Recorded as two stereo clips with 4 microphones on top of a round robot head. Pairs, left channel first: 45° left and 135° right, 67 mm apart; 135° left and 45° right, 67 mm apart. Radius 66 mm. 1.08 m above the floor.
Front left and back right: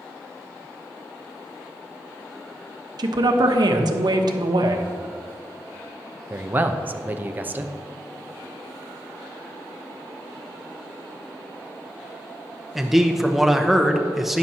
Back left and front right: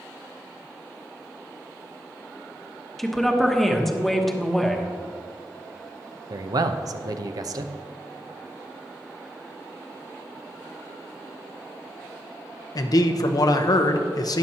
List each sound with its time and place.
3.0 s a woman speaking: 140° right, 1.1 m
6.3 s a man speaking: 70° right, 0.7 m
12.8 s a man speaking: 140° left, 1.0 m